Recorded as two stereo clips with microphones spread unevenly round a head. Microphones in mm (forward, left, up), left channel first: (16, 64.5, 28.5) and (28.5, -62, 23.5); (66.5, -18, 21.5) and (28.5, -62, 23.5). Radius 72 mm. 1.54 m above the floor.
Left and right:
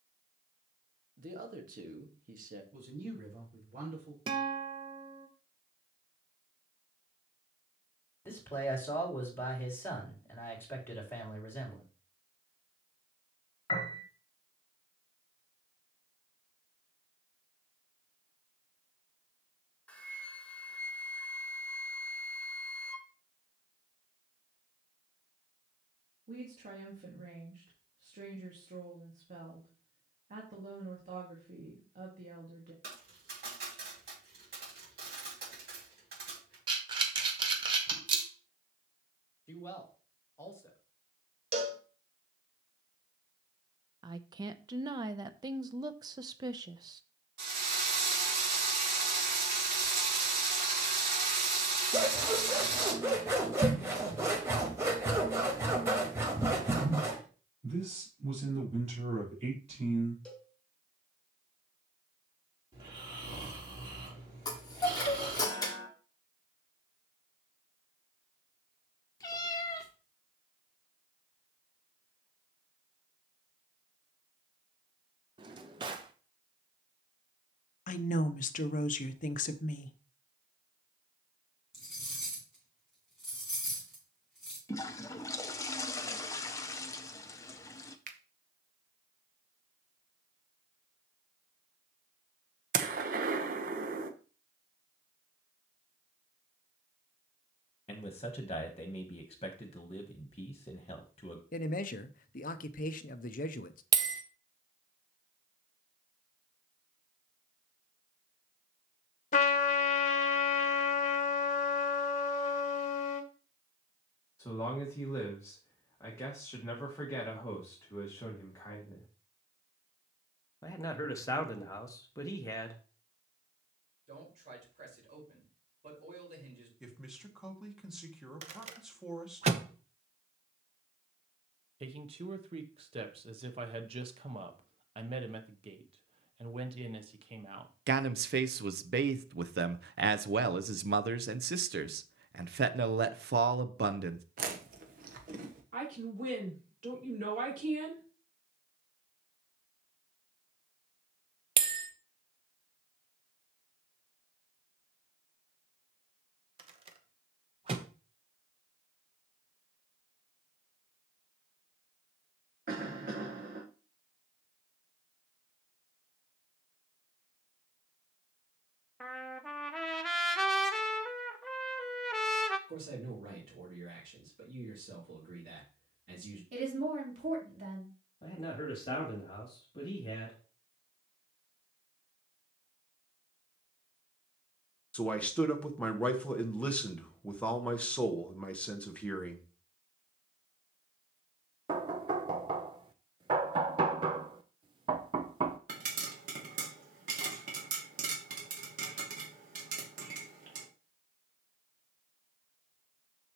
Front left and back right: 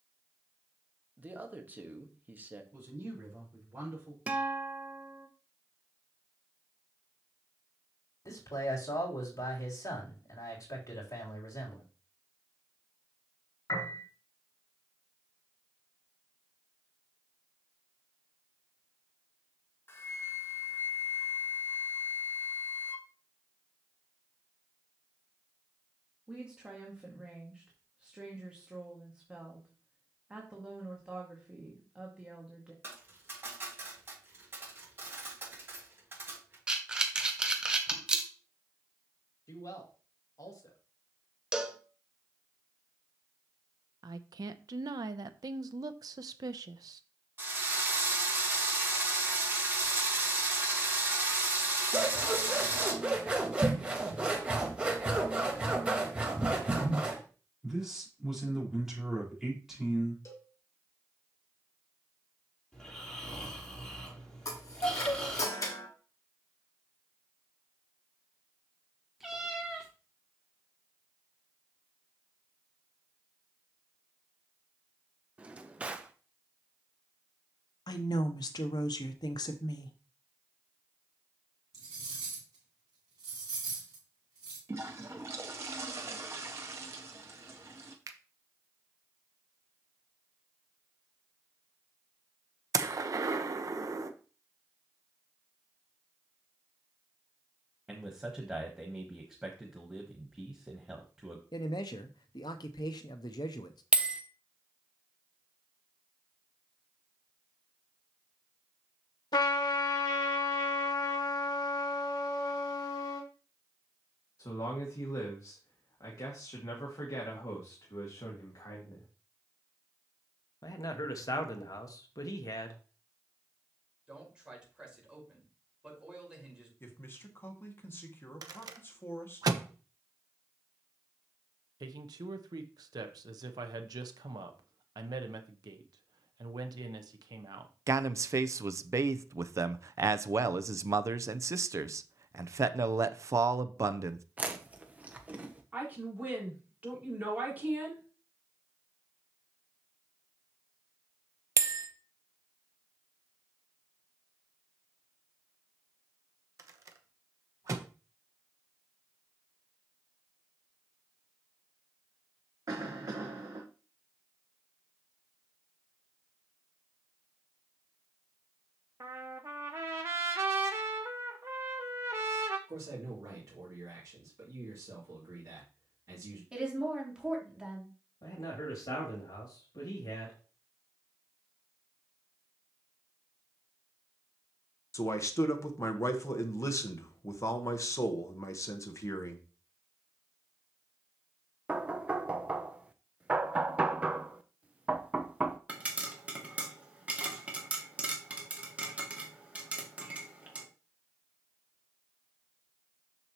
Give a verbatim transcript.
The other two, he said, was a new river with wonderful... This play I saw was by his son, and I expected a family resemblance. Weeds triumphant ranged, strangers strolled and spelled, at the lone orthography of the elder day. Do well, also. I can't deny that things look suspicious. This was in the winter of eighteen... I know Mister Rosier thinks of me. And with such a diet, they may be expected to live in peace and health to a... In a measure, the occupation of the Jesuits... So long as he lives, a guest should never forget a host who has shown him kindness. I had not heard a sound in the house, but he had. Don't try to press it open, but oil the hinges. If Mister Copley can secure apartments for us... Taking two or three steps as if I had just come up, I met him at the gate, and went in as he came out. Ganem's face was bathed with them, as well as his mother's and sister's. And Fetna let fall abundant. I can win. Don't you know I can? Of course, I have no right to order your actions, but you yourself will agree that, as usual... It is more important than... I had not heard a sound in the house, but he had. So I stood up with my rifle and listened with all my soul and my sense of hearing.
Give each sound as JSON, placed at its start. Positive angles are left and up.
{"t": 1.2, "sound": "a man speaking", "azimuth_deg": -70, "distance_m": 1.6}
{"t": 2.7, "sound": "a man speaking", "azimuth_deg": -70, "distance_m": 4.5}
{"t": 4.3, "sound": "a guitar", "azimuth_deg": -100, "distance_m": 0.8}
{"t": 8.2, "sound": "a man speaking", "azimuth_deg": 25, "distance_m": 3.5}
{"t": 13.7, "sound": "a piano", "azimuth_deg": 45, "distance_m": 3.5}
{"t": 19.9, "sound": "a flute", "azimuth_deg": 20, "distance_m": 0.8}
{"t": 26.3, "sound": "a woman speaking", "azimuth_deg": -60, "distance_m": 2.0}
{"t": 32.8, "sound": "a dropped coin", "azimuth_deg": -80, "distance_m": 4.5}
{"t": 36.7, "sound": "breathing", "azimuth_deg": -75, "distance_m": 1.3}
{"t": 39.5, "sound": "a man speaking", "azimuth_deg": 25, "distance_m": 2.0}
{"t": 41.5, "sound": "a cowbell", "azimuth_deg": -60, "distance_m": 1.1}
{"t": 44.0, "sound": "a woman speaking", "azimuth_deg": -145, "distance_m": 0.6}
{"t": 47.4, "sound": "a drill", "azimuth_deg": -80, "distance_m": 5.5}
{"t": 51.9, "sound": "scissors", "azimuth_deg": -130, "distance_m": 1.4}
{"t": 57.6, "sound": "a man speaking", "azimuth_deg": -50, "distance_m": 4.5}
{"t": 60.2, "sound": "a cowbell", "azimuth_deg": 15, "distance_m": 2.0}
{"t": 62.7, "sound": "snoring", "azimuth_deg": -30, "distance_m": 6.0}
{"t": 64.5, "sound": "a chime", "azimuth_deg": 40, "distance_m": 1.6}
{"t": 69.2, "sound": "a cat meowing", "azimuth_deg": 150, "distance_m": 0.9}
{"t": 75.4, "sound": "a drawer", "azimuth_deg": -95, "distance_m": 0.7}
{"t": 77.9, "sound": "a woman speaking", "azimuth_deg": 70, "distance_m": 0.7}
{"t": 81.7, "sound": "cutlery clinking", "azimuth_deg": -175, "distance_m": 2.0}
{"t": 84.7, "sound": "a toilet flushing", "azimuth_deg": 165, "distance_m": 0.5}
{"t": 88.1, "sound": "a finger snap", "azimuth_deg": -120, "distance_m": 0.9}
{"t": 92.7, "sound": "a gunshot", "azimuth_deg": -105, "distance_m": 1.0}
{"t": 97.9, "sound": "a man speaking", "azimuth_deg": 150, "distance_m": 1.1}
{"t": 101.5, "sound": "a man speaking", "azimuth_deg": 75, "distance_m": 0.6}
{"t": 103.9, "sound": "a bell", "azimuth_deg": -95, "distance_m": 0.6}
{"t": 109.3, "sound": "a trumpet", "azimuth_deg": 70, "distance_m": 1.2}
{"t": 114.4, "sound": "a man speaking", "azimuth_deg": 30, "distance_m": 1.8}
{"t": 120.6, "sound": "a man speaking", "azimuth_deg": 30, "distance_m": 1.3}
{"t": 124.1, "sound": "a man speaking", "azimuth_deg": -55, "distance_m": 5.0}
{"t": 126.8, "sound": "a man speaking", "azimuth_deg": 0, "distance_m": 2.0}
{"t": 128.4, "sound": "a rattle", "azimuth_deg": -130, "distance_m": 0.9}
{"t": 131.8, "sound": "a man speaking", "azimuth_deg": -140, "distance_m": 0.8}
{"t": 137.9, "sound": "a man speaking", "azimuth_deg": -100, "distance_m": 0.6}
{"t": 144.4, "sound": "chewing", "azimuth_deg": -65, "distance_m": 1.1}
{"t": 145.7, "sound": "a woman speaking", "azimuth_deg": -70, "distance_m": 4.5}
{"t": 151.6, "sound": "a bell", "azimuth_deg": -135, "distance_m": 0.7}
{"t": 156.6, "sound": "a rattle", "azimuth_deg": -135, "distance_m": 0.8}
{"t": 162.7, "sound": "a cough", "azimuth_deg": -110, "distance_m": 1.2}
{"t": 169.0, "sound": "a trumpet", "azimuth_deg": 180, "distance_m": 0.5}
{"t": 172.7, "sound": "a man speaking", "azimuth_deg": -100, "distance_m": 2.5}
{"t": 176.5, "sound": "a woman speaking", "azimuth_deg": -55, "distance_m": 3.5}
{"t": 178.2, "sound": "a man speaking", "azimuth_deg": 45, "distance_m": 2.5}
{"t": 184.9, "sound": "a man speaking", "azimuth_deg": 15, "distance_m": 1.2}
{"t": 191.7, "sound": "knocking", "azimuth_deg": -95, "distance_m": 0.5}
{"t": 195.7, "sound": "a pop", "azimuth_deg": -65, "distance_m": 2.0}